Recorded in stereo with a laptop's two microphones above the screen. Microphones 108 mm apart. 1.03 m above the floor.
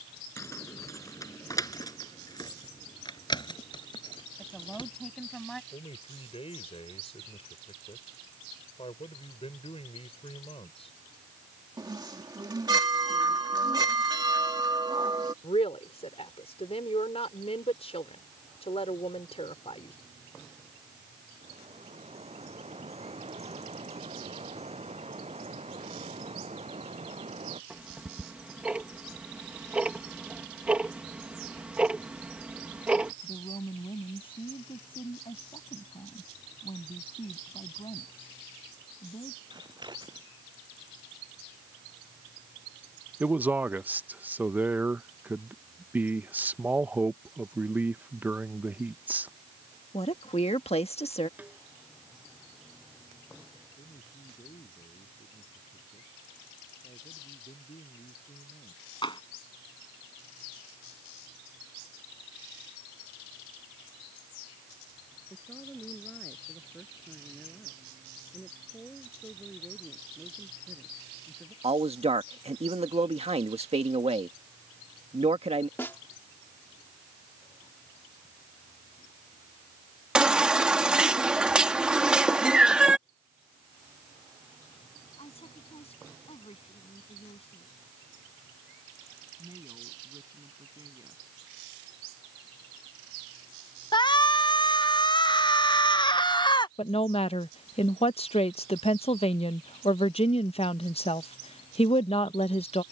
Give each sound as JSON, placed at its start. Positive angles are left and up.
{"t": 0.4, "sound": "keys jangling", "side_deg": 25}
{"t": 4.4, "sound": "a woman speaking", "side_deg": 5}
{"t": 5.7, "sound": "a man speaking", "side_deg": 65}
{"t": 11.8, "sound": "a chime", "side_deg": -40}
{"t": 15.4, "sound": "a woman speaking", "side_deg": 70}
{"t": 21.4, "sound": "dripping", "side_deg": -85}
{"t": 27.7, "sound": "ticking", "side_deg": -10}
{"t": 33.2, "sound": "a woman speaking", "side_deg": 60}
{"t": 39.5, "sound": "scissors", "side_deg": -40}
{"t": 43.2, "sound": "a man speaking", "side_deg": -15}
{"t": 49.9, "sound": "a woman speaking", "side_deg": 75}
{"t": 51.4, "sound": "a snare drum", "side_deg": -15}
{"t": 53.8, "sound": "a man speaking", "side_deg": 85}
{"t": 59.0, "sound": "tapping", "side_deg": 50}
{"t": 65.3, "sound": "a woman speaking", "side_deg": 10}
{"t": 71.6, "sound": "a man speaking", "side_deg": -75}
{"t": 75.8, "sound": "a snare drum", "side_deg": 20}
{"t": 80.2, "sound": "a baby crying", "side_deg": -10}
{"t": 85.2, "sound": "a woman speaking", "side_deg": 70}
{"t": 89.4, "sound": "a woman speaking", "side_deg": -35}
{"t": 93.9, "sound": "a shout", "side_deg": 45}
{"t": 96.8, "sound": "a woman speaking", "side_deg": 70}